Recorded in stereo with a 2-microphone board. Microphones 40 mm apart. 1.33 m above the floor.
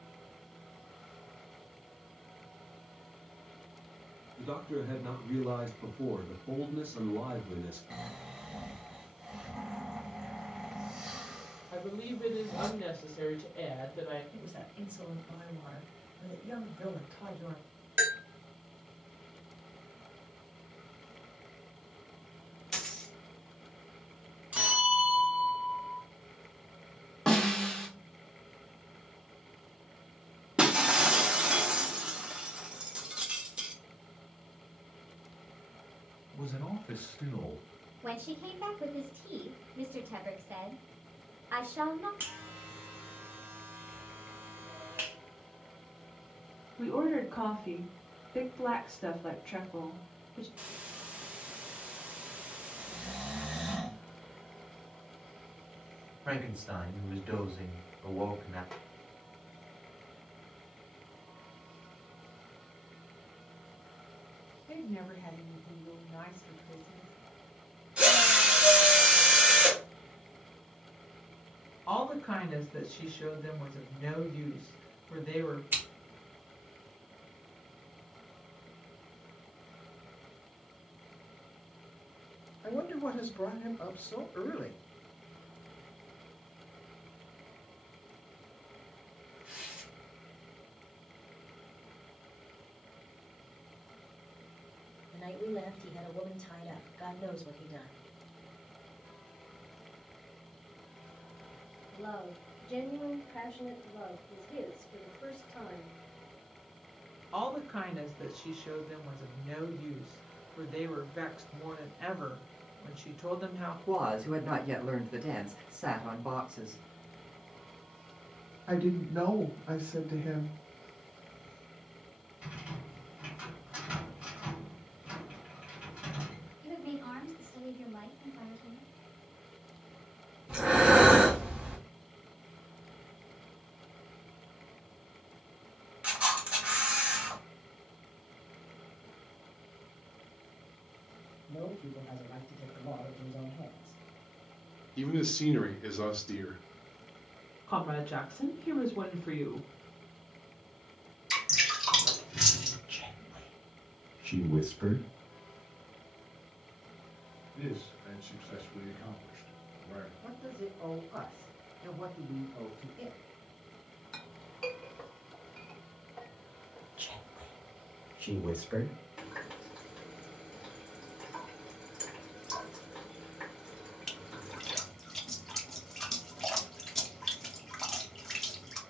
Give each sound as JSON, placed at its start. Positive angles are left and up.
{"t": 4.4, "sound": "a man speaking", "side_deg": -65, "distance_m": 1.3}
{"t": 7.9, "sound": "snoring", "side_deg": -20, "distance_m": 0.5}
{"t": 11.7, "sound": "a woman speaking", "side_deg": 40, "distance_m": 0.6}
{"t": 14.3, "sound": "a woman speaking", "side_deg": -40, "distance_m": 1.4}
{"t": 18.0, "sound": "a bell", "side_deg": -65, "distance_m": 0.6}
{"t": 22.7, "sound": "a dropped coin", "side_deg": 10, "distance_m": 1.0}
{"t": 24.5, "sound": "a bell", "side_deg": -40, "distance_m": 1.0}
{"t": 27.3, "sound": "a snare drum", "side_deg": 15, "distance_m": 0.8}
{"t": 30.6, "sound": "breaking glass", "side_deg": -25, "distance_m": 0.5}
{"t": 36.3, "sound": "a man speaking", "side_deg": 50, "distance_m": 0.6}
{"t": 38.0, "sound": "a woman speaking", "side_deg": -70, "distance_m": 0.7}
{"t": 42.2, "sound": "a buzzer", "side_deg": -80, "distance_m": 0.7}
{"t": 46.8, "sound": "a woman speaking", "side_deg": 15, "distance_m": 1.3}
{"t": 50.6, "sound": "a hiss", "side_deg": -40, "distance_m": 0.6}
{"t": 52.8, "sound": "snoring", "side_deg": -5, "distance_m": 0.6}
{"t": 56.2, "sound": "a man speaking", "side_deg": -35, "distance_m": 1.6}
{"t": 58.7, "sound": "a snare drum", "side_deg": 10, "distance_m": 0.5}
{"t": 64.7, "sound": "a woman speaking", "side_deg": 70, "distance_m": 0.6}
{"t": 68.0, "sound": "a drill", "side_deg": -25, "distance_m": 1.1}
{"t": 71.9, "sound": "a woman speaking", "side_deg": 25, "distance_m": 1.4}
{"t": 75.7, "sound": "scissors", "side_deg": -80, "distance_m": 1.0}
{"t": 82.6, "sound": "a man speaking", "side_deg": 50, "distance_m": 0.6}
{"t": 89.4, "sound": "tearing paper", "side_deg": -25, "distance_m": 1.1}
{"t": 95.1, "sound": "a woman speaking", "side_deg": 25, "distance_m": 0.8}
{"t": 101.9, "sound": "a woman speaking", "side_deg": 20, "distance_m": 0.9}
{"t": 107.3, "sound": "a woman speaking", "side_deg": -15, "distance_m": 0.6}
{"t": 113.9, "sound": "a woman speaking", "side_deg": -30, "distance_m": 0.8}
{"t": 118.7, "sound": "a woman speaking", "side_deg": -55, "distance_m": 1.3}
{"t": 122.4, "sound": "a rattle", "side_deg": -35, "distance_m": 1.6}
{"t": 126.6, "sound": "a woman speaking", "side_deg": -30, "distance_m": 1.6}
{"t": 130.5, "sound": "breathing", "side_deg": -30, "distance_m": 0.9}
{"t": 136.0, "sound": "a camera shutter", "side_deg": -40, "distance_m": 1.4}
{"t": 141.5, "sound": "a man speaking", "side_deg": 65, "distance_m": 0.6}
{"t": 145.0, "sound": "a man speaking", "side_deg": 20, "distance_m": 0.5}
{"t": 147.7, "sound": "a woman speaking", "side_deg": 30, "distance_m": 0.6}
{"t": 151.3, "sound": "dripping", "side_deg": -15, "distance_m": 1.4}
{"t": 152.9, "sound": "a man speaking", "side_deg": -40, "distance_m": 1.4}
{"t": 157.6, "sound": "a man speaking", "side_deg": -5, "distance_m": 1.3}
{"t": 160.2, "sound": "a man speaking", "side_deg": -85, "distance_m": 0.9}
{"t": 164.1, "sound": "a clink", "side_deg": 15, "distance_m": 0.7}
{"t": 167.0, "sound": "a man speaking", "side_deg": -50, "distance_m": 0.9}
{"t": 169.2, "sound": "a running tap", "side_deg": -20, "distance_m": 1.4}
{"t": 174.1, "sound": "a splash", "side_deg": 10, "distance_m": 0.5}